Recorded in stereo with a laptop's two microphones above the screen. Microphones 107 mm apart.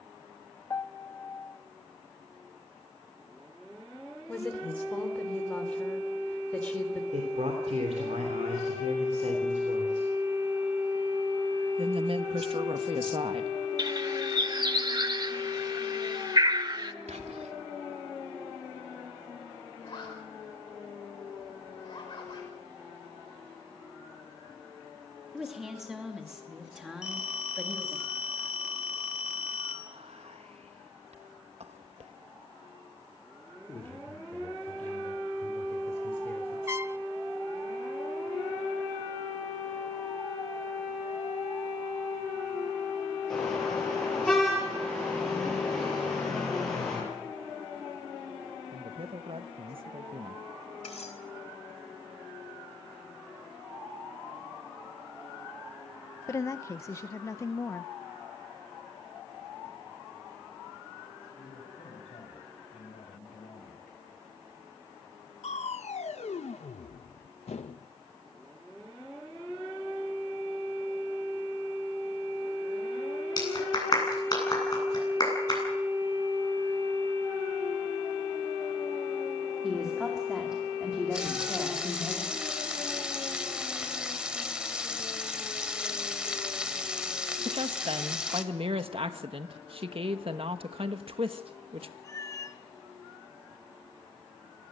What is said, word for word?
Was it his fault that he loved her, that she had been? It brought tears to my eyes to hear him say these words. Then the men pushed her roughly aside. He was handsome and smooth-tongued, but he was a... But in that case, he should have nothing more. He is upset, and he doesn't care. He doesn't. Just then, by the merest accident, she gave the knot a kind of twist, which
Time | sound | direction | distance
0.7 | a piano | 25° left (ahead or behind) | 0.9 m
4.3 | a woman speaking | 15° left (ahead or behind) | 3 m
7.1 | a man speaking | 80° right | 3 m
11.8 | a woman speaking | 55° right (ahead or behind) | 1.1 m
13.8 | a bird | 40° right (ahead or behind) | 0.8 m
17.1 | whispering | 80° right | 2.5 m
19.8 | a zipper | 45° left (ahead or behind) | 5.5 m
25.3 | a woman speaking | 5° right (ahead or behind) | 2 m
27.0 | a phone ringing | 5° right (ahead or behind) | 3 m
29.9 | whispering | 70° right (ahead or behind) | 1.2 m
33.7 | a man speaking | 20° left (ahead or behind) | 3.5 m
36.7 | a trumpet | 25° right (ahead or behind) | 0.6 m
43.3 | a car horn | 5° left (ahead or behind) | 9 m
48.7 | a man speaking | 55° right (ahead or behind) | 0.7 m
50.9 | cutlery clinking | 75° left (ahead or behind) | 2.5 m
56.3 | a woman speaking | 25° left (ahead or behind) | 0.6 m
61.4 | a man speaking | 80° left | 5.5 m
65.4 | crushing | 75° left (ahead or behind) | 0.7 m
73.4 | a clap | 35° left (ahead or behind) | 10 m
79.6 | a woman speaking | 5° right (ahead or behind) | 2 m
81.2 | frying | 10° right (ahead or behind) | 1.7 m
87.4 | a woman speaking | 55° right (ahead or behind) | 1.2 m
92.0 | a cat meowing | 30° left (ahead or behind) | 1.1 m